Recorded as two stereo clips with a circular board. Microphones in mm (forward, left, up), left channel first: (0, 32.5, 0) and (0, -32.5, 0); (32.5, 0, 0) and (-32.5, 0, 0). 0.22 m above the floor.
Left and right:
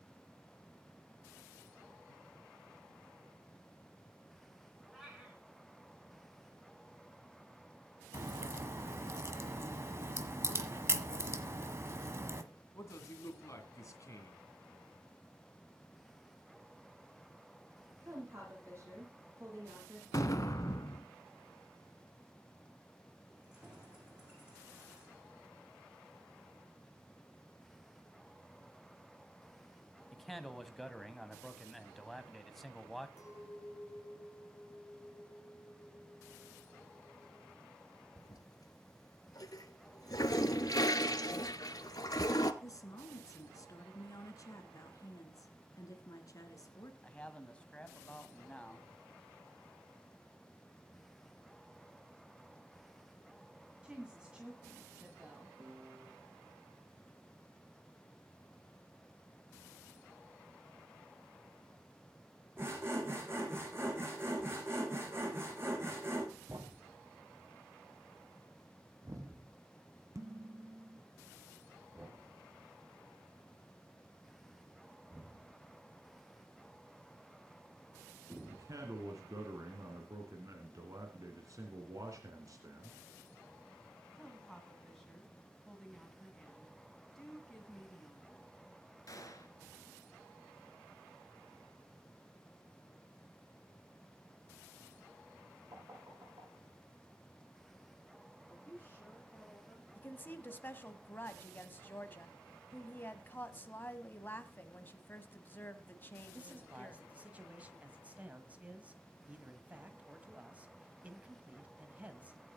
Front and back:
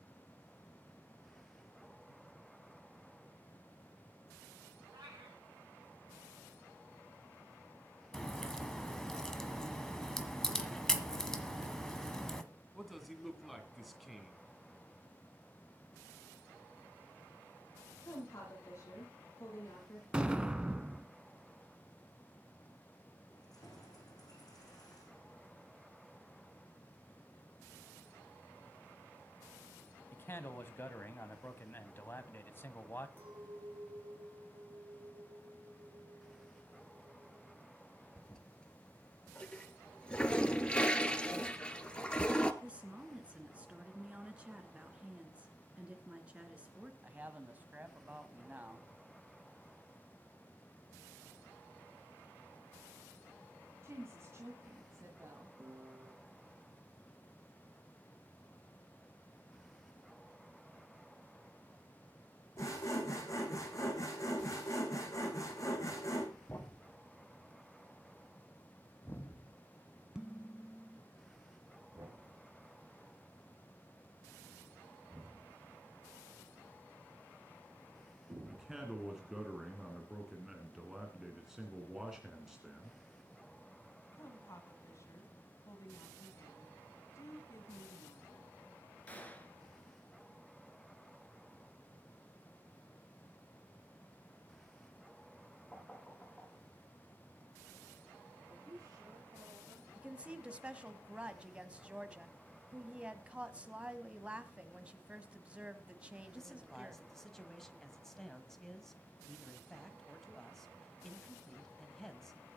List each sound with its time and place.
4.9 s a cat meowing: 175° right, 8 m
8.1 s a crack: 80° right, 1.4 m
12.8 s a man speaking: 90° left, 2.0 m
18.0 s a woman speaking: 45° right, 9.5 m
20.1 s an explosion: 105° left, 1.0 m
23.3 s keys jangling: 20° right, 9 m
30.1 s a man speaking: straight ahead, 1.1 m
33.2 s a clink: 130° left, 6 m
38.2 s a toilet flushing: 70° left, 1.0 m
42.6 s a woman speaking: 110° left, 2.5 m
47.0 s a man speaking: 145° left, 1.6 m
53.8 s a woman speaking: 160° right, 2 m
55.6 s a piano: 135° right, 1.0 m
62.6 s sawing: 40° right, 3 m
66.5 s a thud: 60° right, 2 m
70.2 s dishes clattering: 110° right, 1.4 m
72.0 s a thud: 155° right, 3.5 m
78.5 s a man speaking: 100° right, 2 m
84.1 s a woman speaking: 5° left, 2.0 m
89.1 s a gunshot: 65° left, 1.8 m
95.7 s knocking: 75° right, 6 m
98.5 s a woman speaking: 150° left, 5 m
100.0 s a woman speaking: 120° left, 1.2 m
106.3 s a man speaking: 80° right, 1.4 m